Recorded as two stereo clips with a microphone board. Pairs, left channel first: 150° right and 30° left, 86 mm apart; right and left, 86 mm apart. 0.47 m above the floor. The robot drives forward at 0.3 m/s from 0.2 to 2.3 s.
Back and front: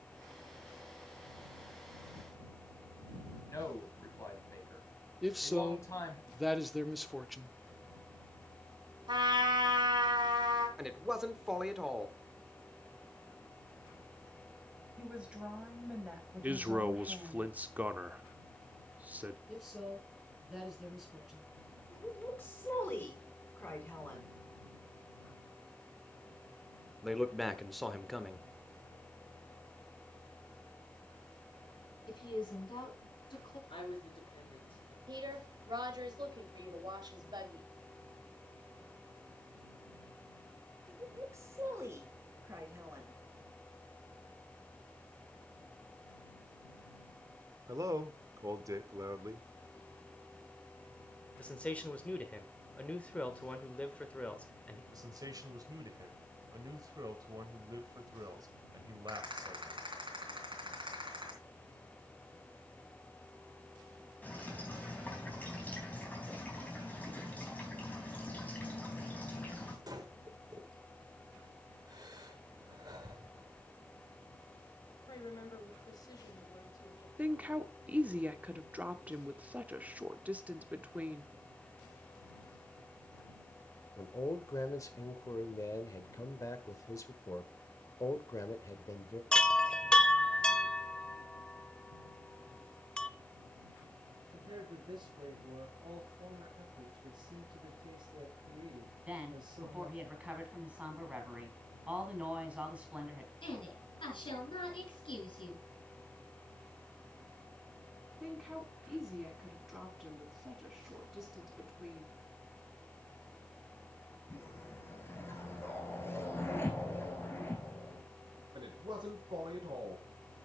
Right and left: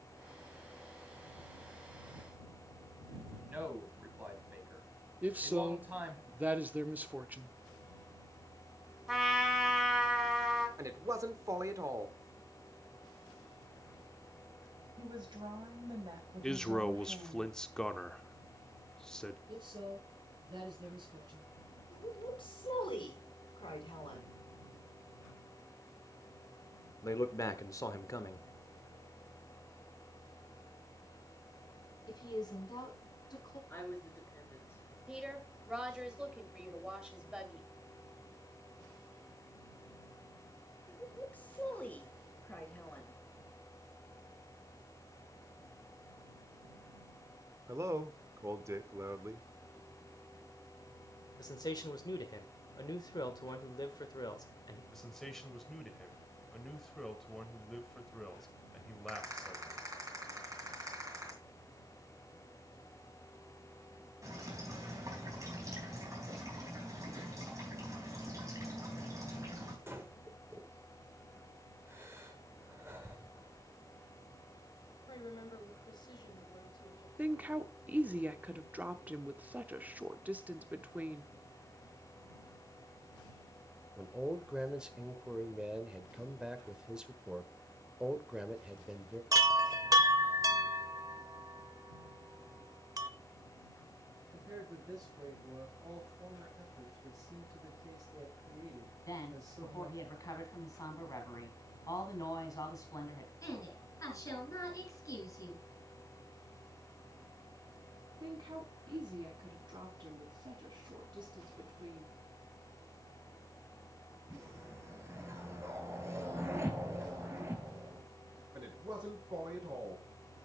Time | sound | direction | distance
3.5 | a man speaking | 160° left | 2.5 m
5.2 | a man speaking | 115° left | 0.7 m
9.1 | a trumpet | 5° left | 2 m
10.8 | a man speaking | 110° left | 1.2 m
15.0 | a woman speaking | 105° left | 3 m
16.4 | a man speaking | 20° right | 0.7 m
19.5 | a man speaking | 115° left | 4.5 m
21.9 | a woman speaking | 85° right | 5 m
27.0 | a man speaking | 60° right | 1.0 m
32.1 | a woman speaking | 125° right | 4 m
33.7 | a woman speaking | 155° right | 6 m
35.1 | a woman speaking | 10° left | 2 m
40.9 | a woman speaking | 20° right | 2.5 m
47.7 | a man speaking | 50° left | 1.0 m
51.4 | a man speaking | 80° right | 1.3 m
54.9 | a man speaking | 5° right | 1.7 m
59.1 | a rattle | 40° left | 3.5 m
64.2 | dripping | 140° left | 4.5 m
69.9 | breathing | 35° left | 1.8 m
75.1 | a woman speaking | 115° right | 2 m
77.2 | a woman speaking | 60° left | 0.7 m
84.0 | a man speaking | 170° left | 1.3 m
89.3 | a chime | 130° left | 0.8 m
94.3 | a man speaking | 40° left | 2.5 m
99.1 | a woman speaking | 45° right | 3 m
103.4 | a woman speaking | 145° right | 5.5 m
108.2 | a woman speaking | 115° left | 5.5 m
114.3 | a whoosh | 150° left | 1.6 m
118.5 | a man speaking | 50° left | 3.5 m